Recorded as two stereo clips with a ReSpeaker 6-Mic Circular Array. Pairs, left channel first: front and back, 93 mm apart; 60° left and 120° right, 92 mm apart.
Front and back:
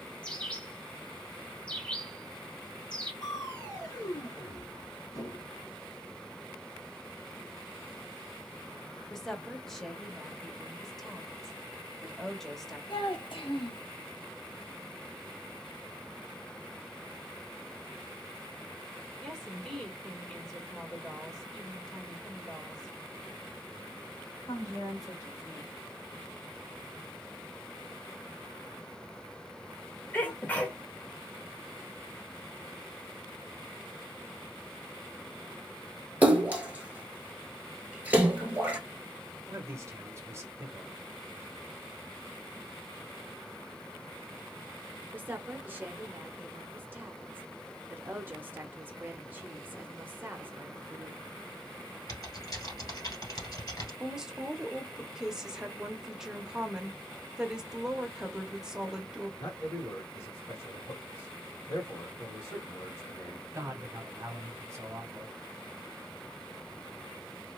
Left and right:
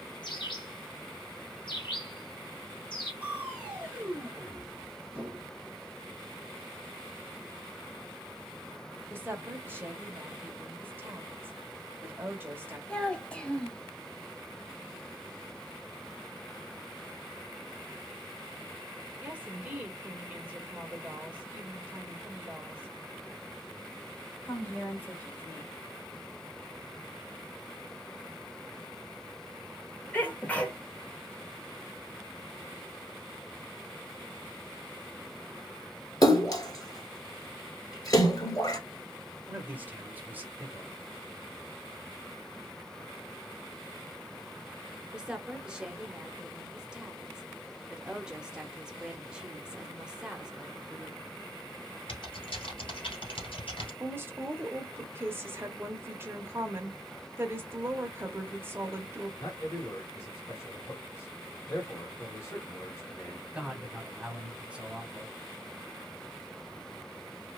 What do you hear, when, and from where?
0.2 s a bird: 75° left, 1.7 m
3.2 s crushing: 45° right, 1.1 m
9.1 s a woman speaking: 85° right, 1.0 m
12.9 s a child speaking: 15° right, 1.3 m
19.2 s a woman speaking: 75° right, 1.5 m
24.4 s a woman speaking: 5° left, 1.1 m
30.1 s a sneeze: 20° left, 0.9 m
36.2 s a splash: 105° left, 1.0 m
39.5 s a man speaking: 165° right, 0.9 m
45.1 s a woman speaking: straight behind, 0.8 m
52.1 s typing on a keyboard: 45° left, 1.9 m
54.0 s a woman speaking: 105° right, 0.9 m
59.4 s a man speaking: 20° left, 1.4 m
63.5 s a man speaking: 175° left, 1.1 m